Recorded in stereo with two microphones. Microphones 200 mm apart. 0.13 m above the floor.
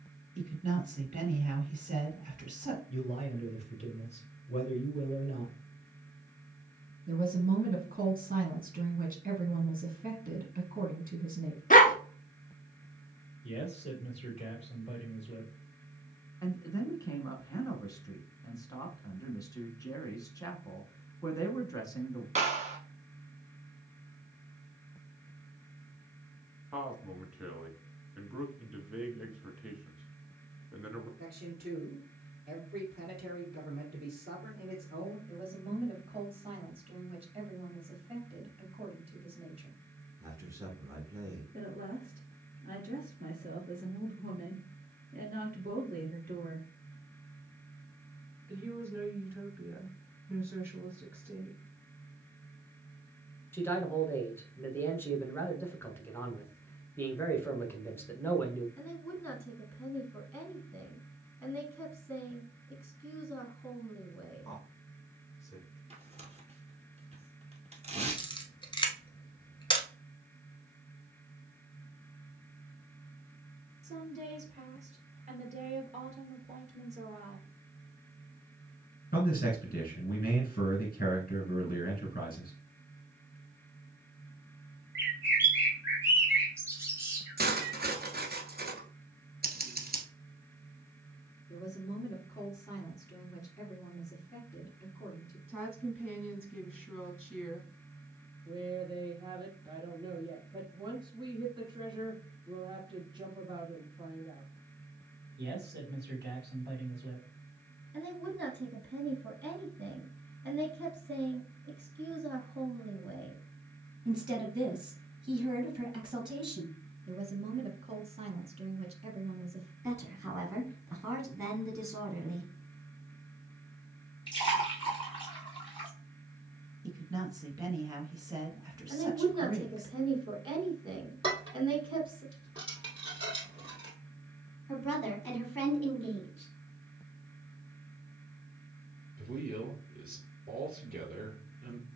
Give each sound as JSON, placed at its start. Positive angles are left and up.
{"t": 0.3, "sound": "a woman speaking", "side_deg": -45, "distance_m": 3.0}
{"t": 2.9, "sound": "a man speaking", "side_deg": 35, "distance_m": 1.6}
{"t": 7.1, "sound": "a woman speaking", "side_deg": -45, "distance_m": 2.5}
{"t": 11.7, "sound": "a dog barking", "side_deg": 45, "distance_m": 0.8}
{"t": 13.4, "sound": "a man speaking", "side_deg": 35, "distance_m": 2.5}
{"t": 16.4, "sound": "a man speaking", "side_deg": 20, "distance_m": 1.2}
{"t": 22.4, "sound": "a clap", "side_deg": -40, "distance_m": 1.5}
{"t": 26.7, "sound": "a man speaking", "side_deg": -5, "distance_m": 1.4}
{"t": 31.2, "sound": "a man speaking", "side_deg": -55, "distance_m": 2.5}
{"t": 35.3, "sound": "a woman speaking", "side_deg": -30, "distance_m": 2.5}
{"t": 40.2, "sound": "a man speaking", "side_deg": -15, "distance_m": 1.6}
{"t": 41.5, "sound": "a woman speaking", "side_deg": -45, "distance_m": 2.0}
{"t": 48.5, "sound": "a woman speaking", "side_deg": -10, "distance_m": 1.9}
{"t": 53.5, "sound": "a man speaking", "side_deg": 10, "distance_m": 1.1}
{"t": 58.8, "sound": "a woman speaking", "side_deg": 5, "distance_m": 1.5}
{"t": 64.5, "sound": "a man speaking", "side_deg": 20, "distance_m": 1.4}
{"t": 65.9, "sound": "tearing paper", "side_deg": -35, "distance_m": 1.3}
{"t": 68.1, "sound": "a camera shutter", "side_deg": 25, "distance_m": 0.9}
{"t": 73.8, "sound": "a woman speaking", "side_deg": -40, "distance_m": 2.5}
{"t": 79.1, "sound": "a man speaking", "side_deg": 50, "distance_m": 2.5}
{"t": 85.0, "sound": "a bird", "side_deg": -15, "distance_m": 1.7}
{"t": 87.4, "sound": "cutlery clinking", "side_deg": -55, "distance_m": 1.2}
{"t": 89.4, "sound": "scissors", "side_deg": -55, "distance_m": 1.1}
{"t": 91.5, "sound": "a woman speaking", "side_deg": 20, "distance_m": 2.5}
{"t": 95.5, "sound": "a woman speaking", "side_deg": -5, "distance_m": 1.6}
{"t": 98.5, "sound": "a woman speaking", "side_deg": -25, "distance_m": 1.7}
{"t": 105.4, "sound": "a man speaking", "side_deg": -60, "distance_m": 3.0}
{"t": 107.9, "sound": "a woman speaking", "side_deg": -65, "distance_m": 3.0}
{"t": 114.0, "sound": "a woman speaking", "side_deg": -25, "distance_m": 2.5}
{"t": 117.1, "sound": "a woman speaking", "side_deg": -35, "distance_m": 1.3}
{"t": 119.8, "sound": "a woman speaking", "side_deg": -15, "distance_m": 1.8}
{"t": 124.3, "sound": "a splash", "side_deg": 25, "distance_m": 2.0}
{"t": 126.8, "sound": "a woman speaking", "side_deg": -20, "distance_m": 1.3}
{"t": 128.9, "sound": "a woman speaking", "side_deg": -25, "distance_m": 1.6}
{"t": 131.2, "sound": "dishes clattering", "side_deg": -30, "distance_m": 2.5}
{"t": 134.7, "sound": "a woman speaking", "side_deg": 15, "distance_m": 2.5}
{"t": 139.2, "sound": "a man speaking", "side_deg": -45, "distance_m": 1.8}